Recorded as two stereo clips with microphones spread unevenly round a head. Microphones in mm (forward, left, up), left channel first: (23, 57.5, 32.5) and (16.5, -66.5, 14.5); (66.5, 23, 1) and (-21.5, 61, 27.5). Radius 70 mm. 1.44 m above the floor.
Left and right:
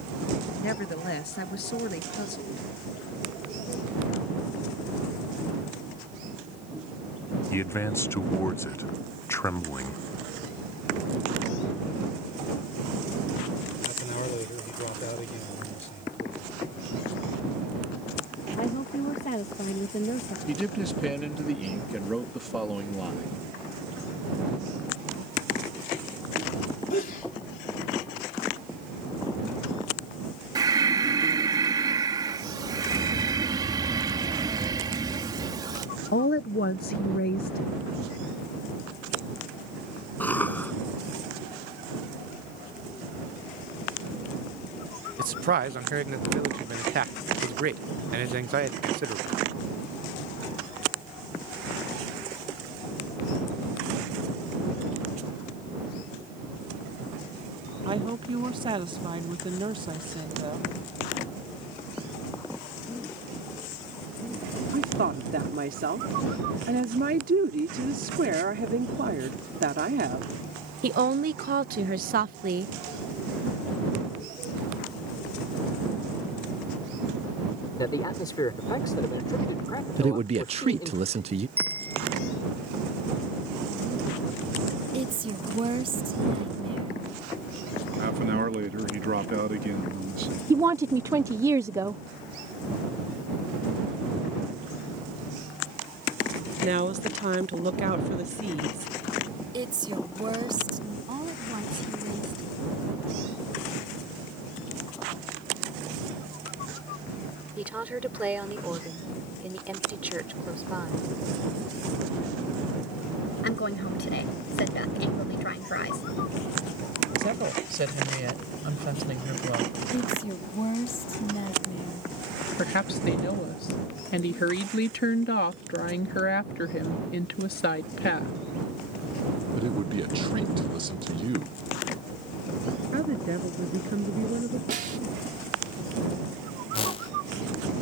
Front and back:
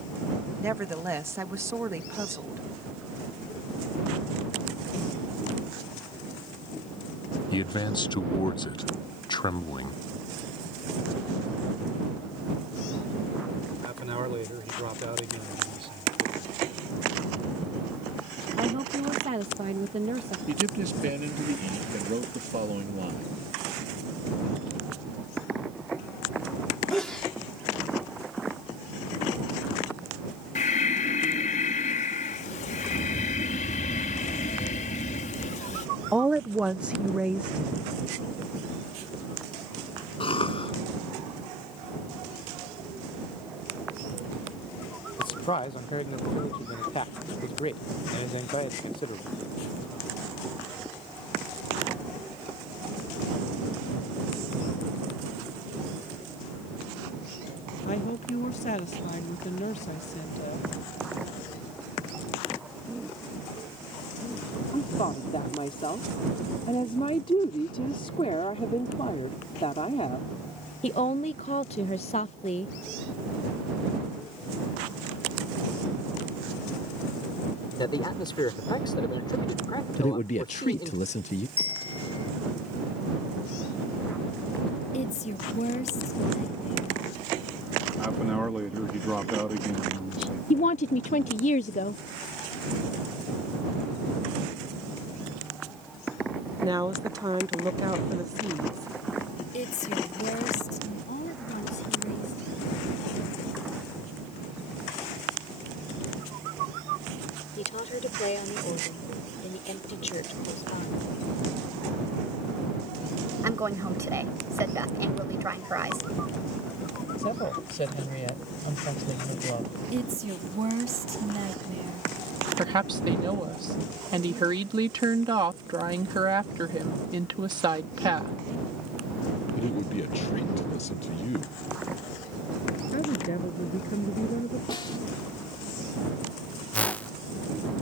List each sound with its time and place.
0.6 s a woman speaking: 90° left
7.5 s a man speaking: 10° left
13.8 s a man speaking: 130° left
18.6 s a woman speaking: 130° left
20.5 s a man speaking: 175° left
26.9 s a sneeze: 65° left
30.6 s breathing: 30° right
36.1 s a woman speaking: 75° left
40.2 s a cough: 10° left
45.2 s a man speaking: 75° right
57.9 s a woman speaking: 40° right
64.7 s a woman speaking: 80° right
70.8 s a woman speaking: 75° right
77.8 s a man speaking: 25° left
80.0 s a man speaking: 50° right
81.6 s a bell: 10° left
84.9 s a woman speaking: 45° right
88.0 s a man speaking: 120° right
90.5 s a woman speaking: 25° right
96.6 s a woman speaking: 135° right
99.5 s a woman speaking: 35° right
101.1 s a woman speaking: 40° right
107.6 s a woman speaking: 15° right
113.4 s a woman speaking: 95° left
117.2 s a woman speaking: 75° right
119.9 s a woman speaking: 140° left
122.6 s a woman speaking: 110° left
129.6 s a man speaking: 40° right
132.9 s a woman speaking: 60° right
134.7 s a snare drum: 85° right
136.7 s a whoosh: 65° left